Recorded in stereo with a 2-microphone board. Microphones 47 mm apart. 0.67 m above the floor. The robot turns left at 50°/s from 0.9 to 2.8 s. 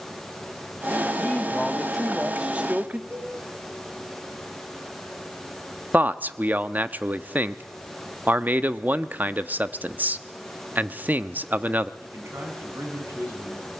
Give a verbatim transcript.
Thoughts, we all naturally think, are made of one kind of substance, and things of another.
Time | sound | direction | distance
1.2 | a man speaking | 35° left | 1.1 m
3.1 | a cowbell | 45° right (ahead or behind) | 9.5 m
5.9 | a man speaking | 40° right (ahead or behind) | 0.7 m
12.0 | a man speaking | 75° right (ahead or behind) | 5 m